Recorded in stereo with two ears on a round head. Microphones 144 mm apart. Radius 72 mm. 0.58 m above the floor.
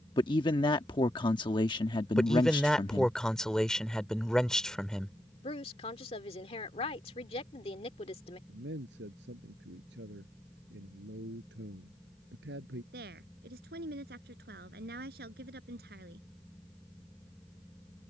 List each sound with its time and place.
0.2 s a man speaking: 30° left (ahead or behind)
2.2 s a man speaking: 5° left (ahead or behind)
5.4 s a woman speaking: 35° left (ahead or behind)
8.5 s a man speaking: 75° right (ahead or behind)
12.9 s a woman speaking: 65° right (ahead or behind)